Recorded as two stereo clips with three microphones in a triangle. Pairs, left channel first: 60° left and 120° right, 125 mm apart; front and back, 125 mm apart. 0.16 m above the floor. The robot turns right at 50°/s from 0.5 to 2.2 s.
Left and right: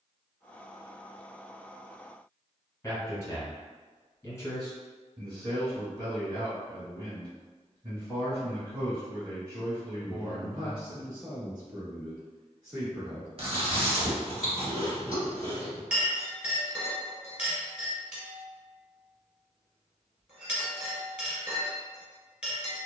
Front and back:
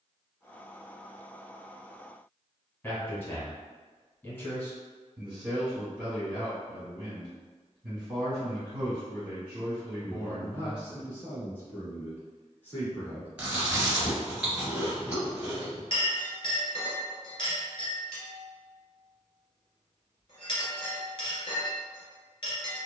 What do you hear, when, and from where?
2.8 s a man speaking: 45° left, 1.5 m
5.2 s a man speaking: 155° right, 1.6 m
10.0 s a man speaking: 70° right, 1.4 m
13.4 s chewing: 110° right, 1.7 m
15.9 s a clink: 40° right, 1.5 m